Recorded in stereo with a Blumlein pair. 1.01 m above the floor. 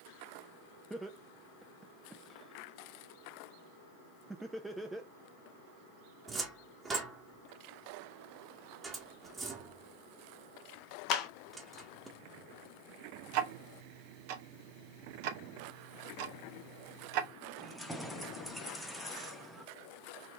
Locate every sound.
0.9 s laughter: 5° right, 0.6 m
6.3 s a cupboard door: 15° right, 1.3 m
11.1 s a clap: 40° left, 0.7 m
13.3 s ticking: 45° right, 0.7 m
17.6 s keys jangling: straight ahead, 0.9 m